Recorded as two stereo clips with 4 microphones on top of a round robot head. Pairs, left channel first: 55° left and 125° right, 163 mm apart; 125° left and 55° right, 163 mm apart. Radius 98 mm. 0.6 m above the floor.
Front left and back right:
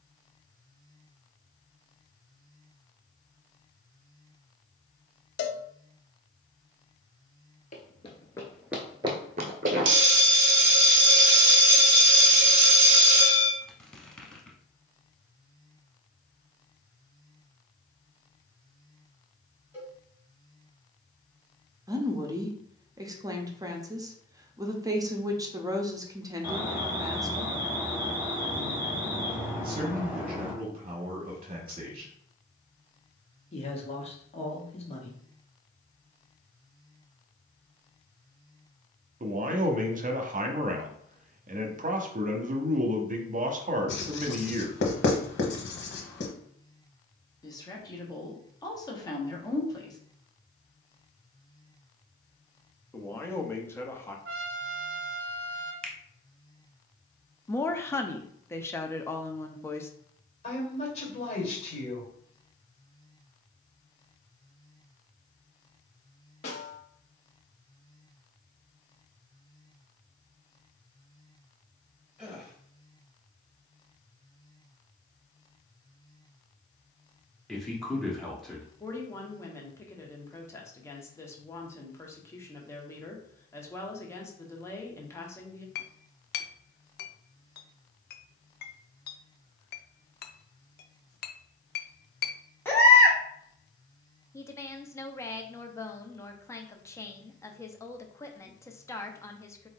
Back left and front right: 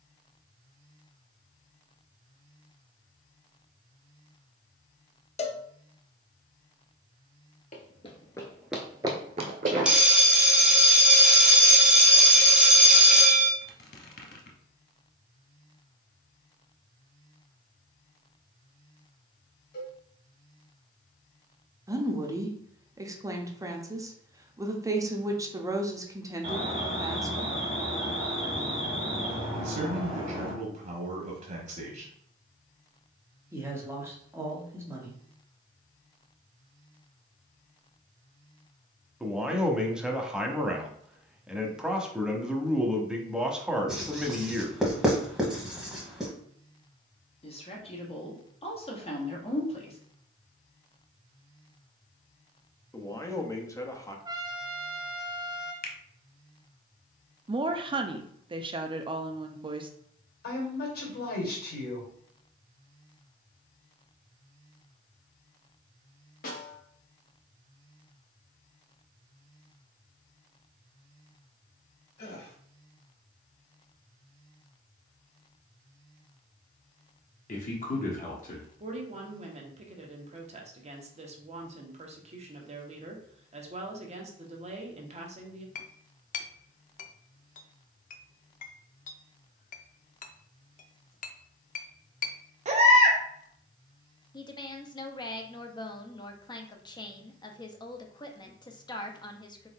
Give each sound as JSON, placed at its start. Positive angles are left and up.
{"t": 5.4, "sound": "a cowbell", "azimuth_deg": 70, "distance_m": 0.6}
{"t": 7.7, "sound": "running footsteps", "azimuth_deg": 90, "distance_m": 0.7}
{"t": 9.8, "sound": "a bell", "azimuth_deg": -140, "distance_m": 0.6}
{"t": 13.6, "sound": "a squeak", "azimuth_deg": 140, "distance_m": 0.6}
{"t": 19.7, "sound": "a cowbell", "azimuth_deg": 155, "distance_m": 1.6}
{"t": 21.9, "sound": "a woman speaking", "azimuth_deg": -95, "distance_m": 0.8}
{"t": 26.4, "sound": "an alarm", "azimuth_deg": -60, "distance_m": 2.0}
{"t": 29.5, "sound": "a man speaking", "azimuth_deg": -80, "distance_m": 1.1}
{"t": 33.5, "sound": "a man speaking", "azimuth_deg": 15, "distance_m": 1.4}
{"t": 39.2, "sound": "a man speaking", "azimuth_deg": -140, "distance_m": 0.9}
{"t": 43.9, "sound": "writing", "azimuth_deg": 30, "distance_m": 0.8}
{"t": 47.4, "sound": "a woman speaking", "azimuth_deg": 110, "distance_m": 1.4}
{"t": 52.9, "sound": "a man speaking", "azimuth_deg": 100, "distance_m": 0.8}
{"t": 54.2, "sound": "a trumpet", "azimuth_deg": -120, "distance_m": 0.6}
{"t": 55.8, "sound": "a finger snap", "azimuth_deg": 140, "distance_m": 0.8}
{"t": 57.5, "sound": "a woman speaking", "azimuth_deg": -15, "distance_m": 0.7}
{"t": 60.4, "sound": "a woman speaking", "azimuth_deg": 105, "distance_m": 2.5}
{"t": 66.4, "sound": "a snare drum", "azimuth_deg": 100, "distance_m": 1.7}
{"t": 72.2, "sound": "a gasp", "azimuth_deg": 150, "distance_m": 1.9}
{"t": 77.5, "sound": "a man speaking", "azimuth_deg": 145, "distance_m": 1.2}
{"t": 78.8, "sound": "a woman speaking", "azimuth_deg": -15, "distance_m": 1.1}
{"t": 85.8, "sound": "a clink", "azimuth_deg": 85, "distance_m": 0.5}
{"t": 92.7, "sound": "a baby crying", "azimuth_deg": -20, "distance_m": 1.3}
{"t": 94.3, "sound": "a woman speaking", "azimuth_deg": 110, "distance_m": 0.7}